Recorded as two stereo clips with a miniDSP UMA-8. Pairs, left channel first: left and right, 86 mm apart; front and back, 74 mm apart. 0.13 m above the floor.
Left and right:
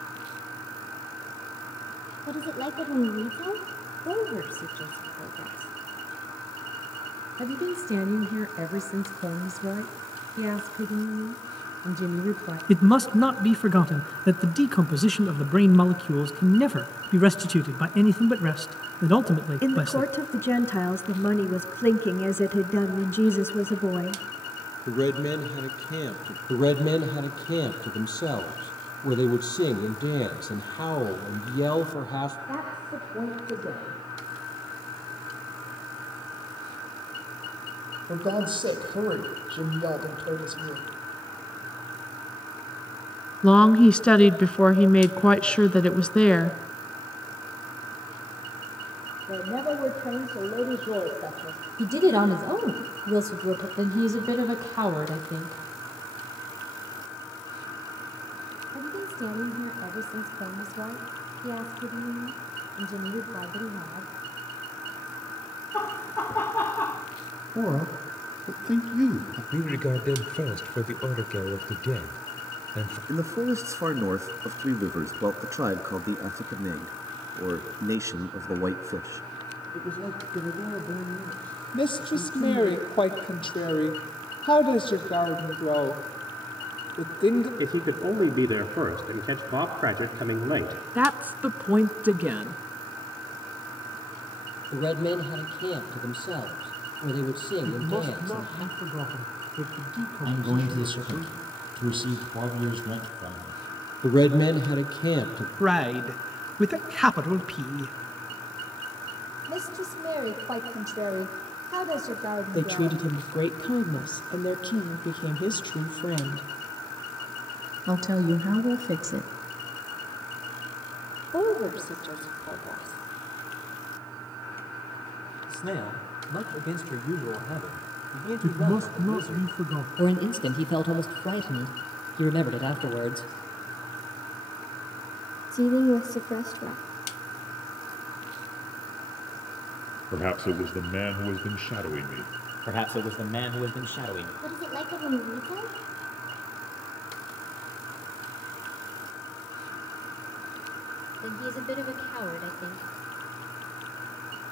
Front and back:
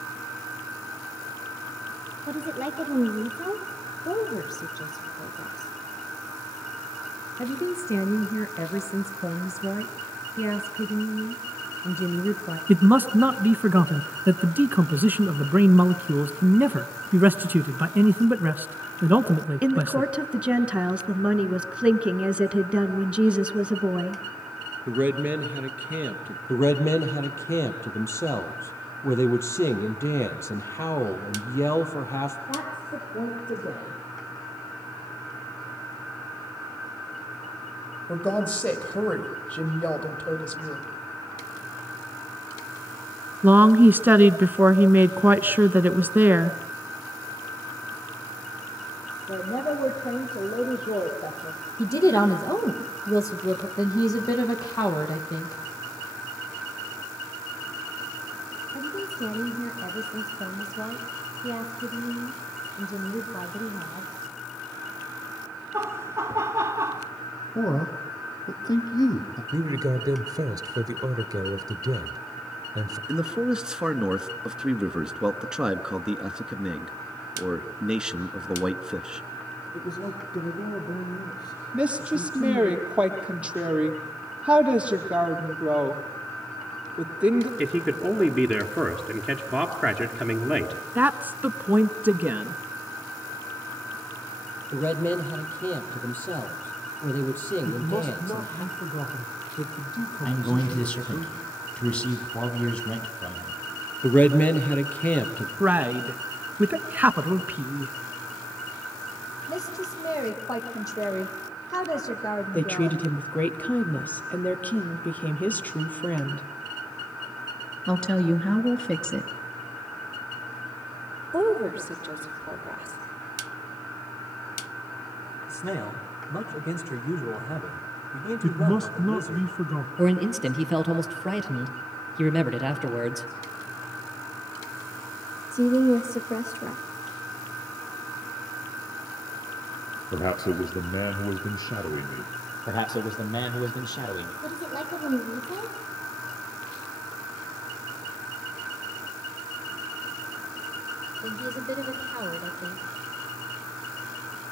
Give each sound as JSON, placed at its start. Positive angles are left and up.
{"t": 2.3, "sound": "a woman speaking", "azimuth_deg": 115, "distance_m": 3.0}
{"t": 4.0, "sound": "a woman speaking", "azimuth_deg": 25, "distance_m": 3.5}
{"t": 7.4, "sound": "a woman speaking", "azimuth_deg": -45, "distance_m": 2.5}
{"t": 12.7, "sound": "a man speaking", "azimuth_deg": 175, "distance_m": 1.1}
{"t": 19.6, "sound": "a woman speaking", "azimuth_deg": 120, "distance_m": 1.8}
{"t": 24.9, "sound": "a man speaking", "azimuth_deg": 120, "distance_m": 2.0}
{"t": 26.5, "sound": "a man speaking", "azimuth_deg": 50, "distance_m": 3.5}
{"t": 32.5, "sound": "a woman speaking", "azimuth_deg": -10, "distance_m": 6.5}
{"t": 38.1, "sound": "a woman speaking", "azimuth_deg": -65, "distance_m": 5.0}
{"t": 43.4, "sound": "a woman speaking", "azimuth_deg": 155, "distance_m": 1.1}
{"t": 49.3, "sound": "a woman speaking", "azimuth_deg": 0, "distance_m": 4.5}
{"t": 51.8, "sound": "a woman speaking", "azimuth_deg": -40, "distance_m": 4.5}
{"t": 53.8, "sound": "a woman speaking", "azimuth_deg": -35, "distance_m": 5.0}
{"t": 58.7, "sound": "a woman speaking", "azimuth_deg": -40, "distance_m": 5.0}
{"t": 65.7, "sound": "laughter", "azimuth_deg": 140, "distance_m": 1.6}
{"t": 67.5, "sound": "a man speaking", "azimuth_deg": -10, "distance_m": 3.0}
{"t": 69.5, "sound": "a man speaking", "azimuth_deg": 165, "distance_m": 1.8}
{"t": 73.1, "sound": "a man speaking", "azimuth_deg": -105, "distance_m": 1.4}
{"t": 79.7, "sound": "a man speaking", "azimuth_deg": 20, "distance_m": 4.0}
{"t": 81.7, "sound": "a woman speaking", "azimuth_deg": 105, "distance_m": 4.0}
{"t": 87.6, "sound": "a man speaking", "azimuth_deg": -80, "distance_m": 2.5}
{"t": 91.0, "sound": "a woman speaking", "azimuth_deg": -140, "distance_m": 1.2}
{"t": 94.7, "sound": "a man speaking", "azimuth_deg": 65, "distance_m": 4.5}
{"t": 97.7, "sound": "a man speaking", "azimuth_deg": -15, "distance_m": 5.0}
{"t": 100.2, "sound": "a man speaking", "azimuth_deg": -70, "distance_m": 4.5}
{"t": 104.0, "sound": "a man speaking", "azimuth_deg": 65, "distance_m": 3.0}
{"t": 105.6, "sound": "a man speaking", "azimuth_deg": -170, "distance_m": 1.2}
{"t": 109.5, "sound": "a woman speaking", "azimuth_deg": -40, "distance_m": 4.5}
{"t": 112.5, "sound": "a woman speaking", "azimuth_deg": 65, "distance_m": 2.5}
{"t": 117.9, "sound": "a woman speaking", "azimuth_deg": -75, "distance_m": 2.0}
{"t": 121.3, "sound": "a woman speaking", "azimuth_deg": 115, "distance_m": 4.5}
{"t": 125.5, "sound": "a man speaking", "azimuth_deg": 55, "distance_m": 6.0}
{"t": 128.4, "sound": "a man speaking", "azimuth_deg": -80, "distance_m": 1.3}
{"t": 130.0, "sound": "a man speaking", "azimuth_deg": 90, "distance_m": 2.5}
{"t": 135.5, "sound": "a woman speaking", "azimuth_deg": 50, "distance_m": 2.5}
{"t": 140.1, "sound": "a man speaking", "azimuth_deg": 15, "distance_m": 1.9}
{"t": 142.7, "sound": "a man speaking", "azimuth_deg": 25, "distance_m": 3.5}
{"t": 144.4, "sound": "a woman speaking", "azimuth_deg": 5, "distance_m": 4.5}
{"t": 151.2, "sound": "a woman speaking", "azimuth_deg": 140, "distance_m": 3.0}